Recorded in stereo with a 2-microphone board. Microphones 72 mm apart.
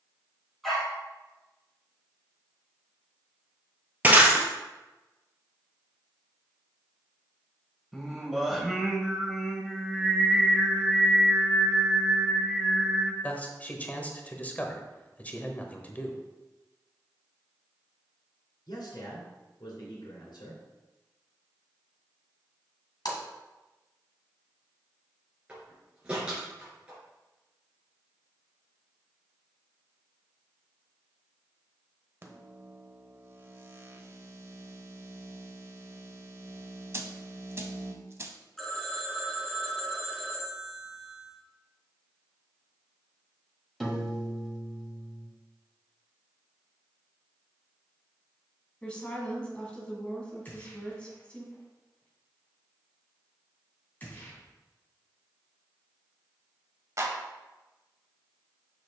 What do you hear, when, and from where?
0.6 s a dog barking: centre (ahead or behind), 3.5 m
4.0 s breaking glass: 25° right (ahead or behind), 1.4 m
7.9 s singing: centre (ahead or behind), 1.0 m
13.2 s a man speaking: 20° left (ahead or behind), 0.9 m
18.7 s a man speaking: 70° left (ahead or behind), 2.5 m
23.1 s a splash: 65° left (ahead or behind), 1.5 m
25.5 s a door slam: 15° right (ahead or behind), 3.5 m
32.2 s a microwave: 35° right (ahead or behind), 1.1 m
36.9 s a dropped coin: 40° right (ahead or behind), 0.7 m
38.6 s a phone ringing: 5° left (ahead or behind), 1.9 m
43.8 s a piano: 5° left (ahead or behind), 1.6 m
48.8 s a woman speaking: 15° left (ahead or behind), 2.5 m
50.5 s a gunshot: 25° left (ahead or behind), 2.5 m
57.0 s a clap: 45° right (ahead or behind), 1.6 m